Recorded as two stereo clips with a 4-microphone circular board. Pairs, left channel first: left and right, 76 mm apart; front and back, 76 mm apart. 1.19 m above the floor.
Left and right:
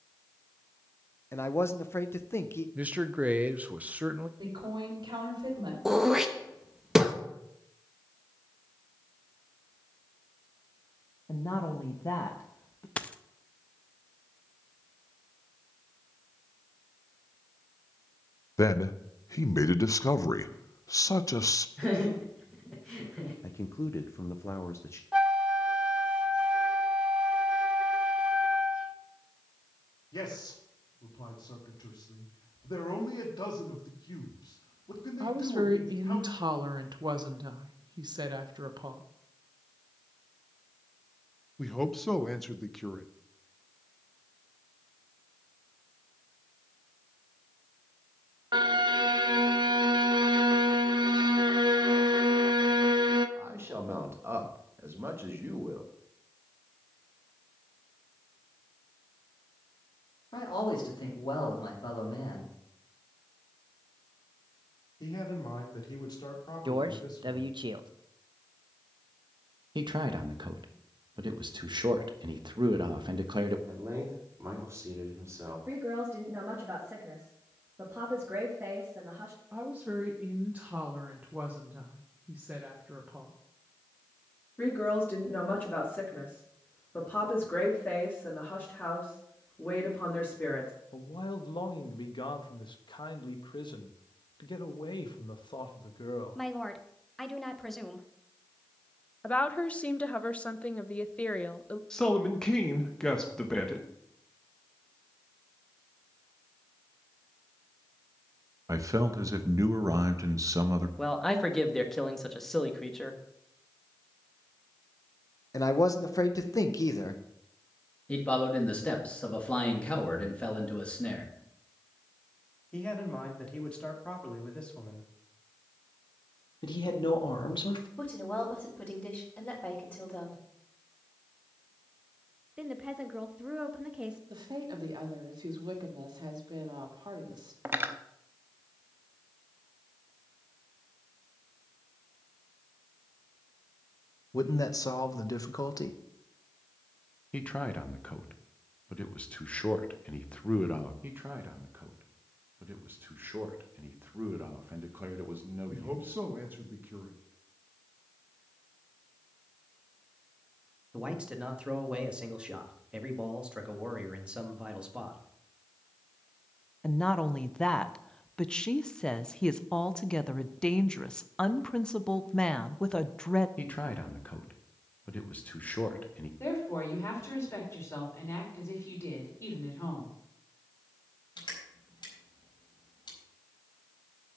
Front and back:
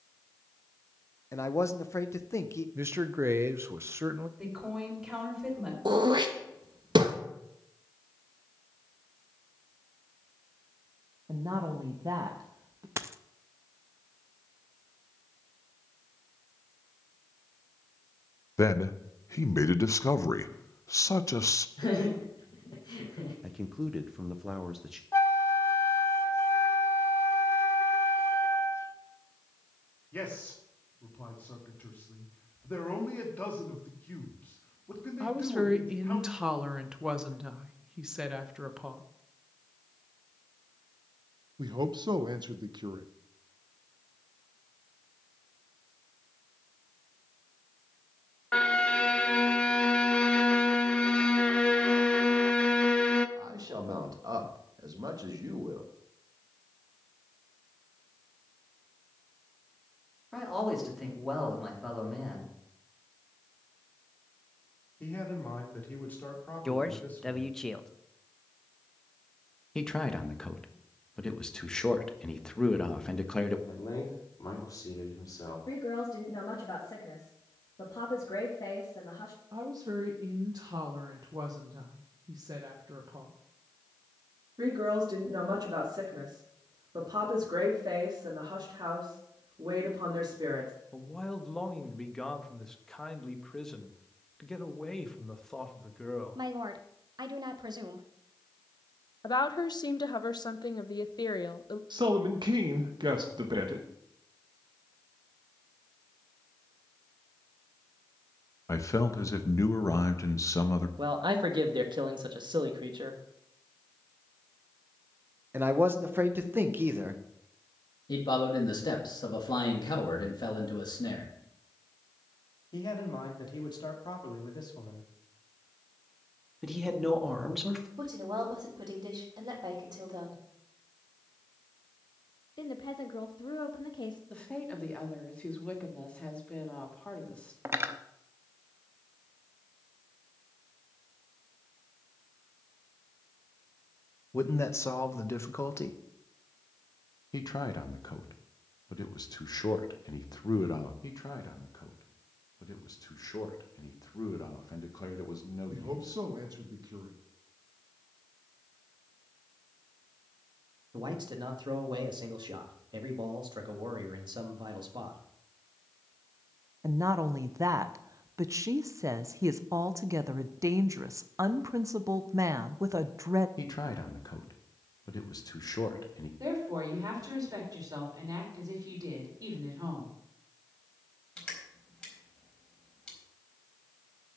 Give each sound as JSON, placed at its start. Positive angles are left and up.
{"t": 1.3, "sound": "a man speaking", "azimuth_deg": 40, "distance_m": 0.8}
{"t": 2.8, "sound": "a man speaking", "azimuth_deg": -150, "distance_m": 0.6}
{"t": 4.4, "sound": "a woman speaking", "azimuth_deg": -100, "distance_m": 4.0}
{"t": 5.8, "sound": "throat clearing", "azimuth_deg": -175, "distance_m": 1.0}
{"t": 11.3, "sound": "a woman speaking", "azimuth_deg": 140, "distance_m": 0.9}
{"t": 13.0, "sound": "a dropped coin", "azimuth_deg": 155, "distance_m": 0.5}
{"t": 18.6, "sound": "a man speaking", "azimuth_deg": 45, "distance_m": 0.5}
{"t": 21.8, "sound": "laughter", "azimuth_deg": 5, "distance_m": 3.5}
{"t": 23.4, "sound": "a man speaking", "azimuth_deg": 100, "distance_m": 0.7}
{"t": 25.1, "sound": "a flute", "azimuth_deg": -20, "distance_m": 0.7}
{"t": 30.1, "sound": "a man speaking", "azimuth_deg": 70, "distance_m": 1.8}
{"t": 35.2, "sound": "a woman speaking", "azimuth_deg": -100, "distance_m": 1.1}
{"t": 41.6, "sound": "a man speaking", "azimuth_deg": 180, "distance_m": 0.7}
{"t": 48.5, "sound": "a violin", "azimuth_deg": -75, "distance_m": 0.6}
{"t": 53.4, "sound": "a man speaking", "azimuth_deg": -145, "distance_m": 1.5}
{"t": 60.3, "sound": "a man speaking", "azimuth_deg": 90, "distance_m": 3.0}
{"t": 65.0, "sound": "a man speaking", "azimuth_deg": 70, "distance_m": 3.0}
{"t": 66.7, "sound": "a man speaking", "azimuth_deg": -85, "distance_m": 0.8}
{"t": 69.8, "sound": "a man speaking", "azimuth_deg": -80, "distance_m": 1.1}
{"t": 73.7, "sound": "a man speaking", "azimuth_deg": -40, "distance_m": 3.0}
{"t": 75.7, "sound": "a woman speaking", "azimuth_deg": -25, "distance_m": 2.5}
{"t": 79.5, "sound": "a woman speaking", "azimuth_deg": -160, "distance_m": 1.2}
{"t": 84.6, "sound": "a woman speaking", "azimuth_deg": 155, "distance_m": 2.5}
{"t": 90.9, "sound": "a man speaking", "azimuth_deg": 85, "distance_m": 1.3}
{"t": 96.3, "sound": "a woman speaking", "azimuth_deg": 175, "distance_m": 1.1}
{"t": 99.2, "sound": "a woman speaking", "azimuth_deg": 20, "distance_m": 0.7}
{"t": 101.9, "sound": "a man speaking", "azimuth_deg": 170, "distance_m": 1.1}
{"t": 108.7, "sound": "a man speaking", "azimuth_deg": -45, "distance_m": 0.9}
{"t": 111.0, "sound": "a man speaking", "azimuth_deg": 175, "distance_m": 1.4}
{"t": 115.5, "sound": "a man speaking", "azimuth_deg": 125, "distance_m": 1.0}
{"t": 118.1, "sound": "a man speaking", "azimuth_deg": 15, "distance_m": 2.0}
{"t": 122.7, "sound": "a man speaking", "azimuth_deg": 15, "distance_m": 2.5}
{"t": 126.6, "sound": "a woman speaking", "azimuth_deg": 95, "distance_m": 1.7}
{"t": 128.0, "sound": "a woman speaking", "azimuth_deg": 155, "distance_m": 4.0}
{"t": 132.6, "sound": "a woman speaking", "azimuth_deg": -15, "distance_m": 1.3}
{"t": 134.3, "sound": "a woman speaking", "azimuth_deg": -75, "distance_m": 2.0}
{"t": 137.7, "sound": "cutlery clinking", "azimuth_deg": -140, "distance_m": 0.7}
{"t": 144.3, "sound": "a man speaking", "azimuth_deg": 50, "distance_m": 1.0}
{"t": 147.3, "sound": "a man speaking", "azimuth_deg": 20, "distance_m": 1.0}
{"t": 151.0, "sound": "a man speaking", "azimuth_deg": -30, "distance_m": 1.5}
{"t": 155.7, "sound": "a man speaking", "azimuth_deg": -155, "distance_m": 1.3}
{"t": 160.9, "sound": "a man speaking", "azimuth_deg": -165, "distance_m": 1.5}
{"t": 166.8, "sound": "a woman speaking", "azimuth_deg": 165, "distance_m": 0.6}
{"t": 173.6, "sound": "a man speaking", "azimuth_deg": 25, "distance_m": 1.3}
{"t": 176.4, "sound": "a woman speaking", "azimuth_deg": 145, "distance_m": 3.5}
{"t": 181.4, "sound": "crushing", "azimuth_deg": 80, "distance_m": 4.5}